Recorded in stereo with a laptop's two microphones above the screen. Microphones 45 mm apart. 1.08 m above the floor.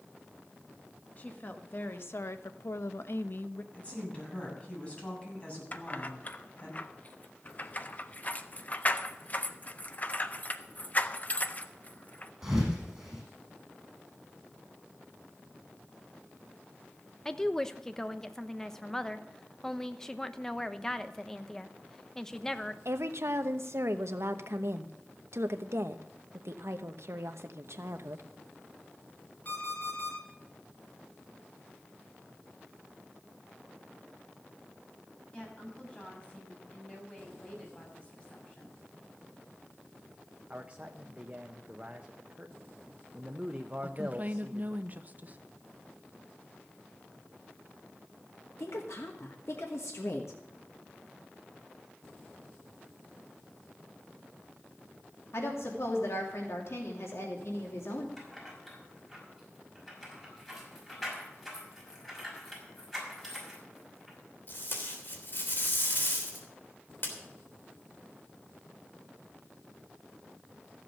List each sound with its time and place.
1.2 s a woman speaking: 35° left (ahead or behind), 1.2 m; by 3.6 s 40° left (ahead or behind), 0.8 m
3.7 s a woman speaking: 25° left (ahead or behind), 7 m
5.7 s keys jangling: 35° left (ahead or behind), 0.5 m
12.4 s a thud: 10° right (ahead or behind), 5.5 m
17.2 s a woman speaking: 10° left (ahead or behind), 0.9 m
22.9 s a woman speaking: 70° right (ahead or behind), 0.9 m
29.4 s an alarm clock: 40° left (ahead or behind), 9.5 m
35.3 s a woman speaking: 25° left (ahead or behind), 6.5 m
40.5 s a man speaking: 30° right (ahead or behind), 0.6 m
43.8 s a woman speaking: 40° right (ahead or behind), 0.9 m
48.6 s a woman speaking: 75° left (ahead or behind), 1.3 m
55.3 s a woman speaking: 75° left (ahead or behind), 3 m
58.2 s keys jangling: 5° left (ahead or behind), 6 m
64.5 s tape being pulled: 50° left (ahead or behind), 3.5 m